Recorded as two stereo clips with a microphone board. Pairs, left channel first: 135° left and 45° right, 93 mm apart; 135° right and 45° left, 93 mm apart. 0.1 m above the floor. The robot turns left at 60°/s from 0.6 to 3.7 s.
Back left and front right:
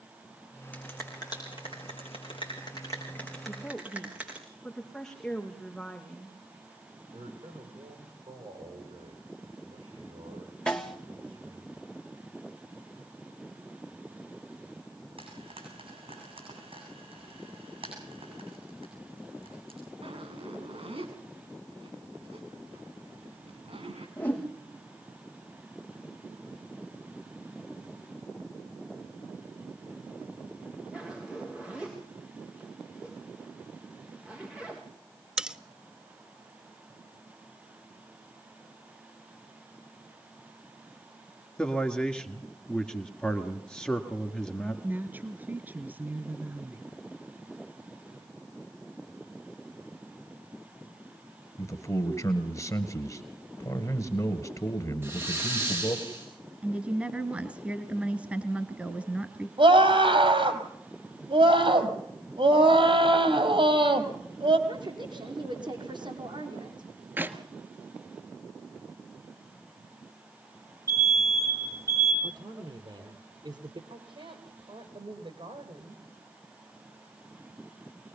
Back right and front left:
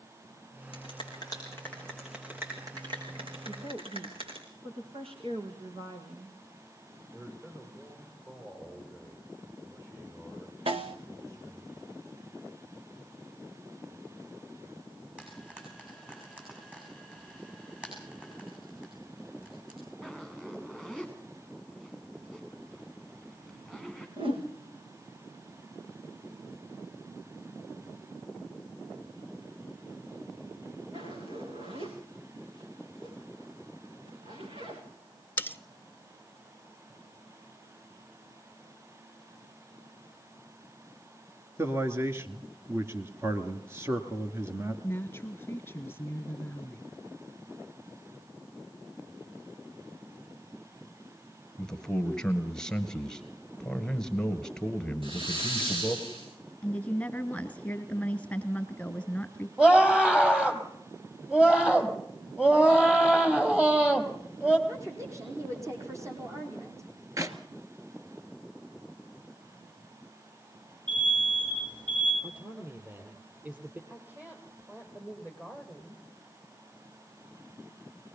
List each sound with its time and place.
0.7 s a finger snap: 150° right, 6 m; by 4.4 s 35° left, 6 m
3.4 s a woman speaking: 70° left, 7 m; by 6.3 s 50° left, 7 m
7.1 s a man speaking: 15° right, 8.5 m
10.7 s a snare drum: 55° left, 1.8 m
15.2 s frying: 30° right, 8.5 m
20.0 s a zipper: 40° right, 4.5 m
24.2 s a whoosh: 65° left, 3.5 m
30.9 s a zipper: 35° left, 7 m
35.4 s cutlery clinking: 115° right, 0.7 m
41.6 s a man speaking: 65° left, 1.9 m
44.8 s a woman speaking: 95° right, 1.3 m
51.6 s a man speaking: 150° left, 1.9 m
55.0 s a hiss: 25° left, 7 m
56.6 s a woman speaking: 95° right, 1.6 m
59.6 s a scream: 35° right, 4 m
64.7 s a woman speaking: 10° right, 4.5 m
67.2 s a clap: 15° left, 1.6 m
70.9 s an alarm: 15° left, 7 m
72.2 s a man speaking: 25° right, 2.5 m
73.9 s a woman speaking: 25° right, 4 m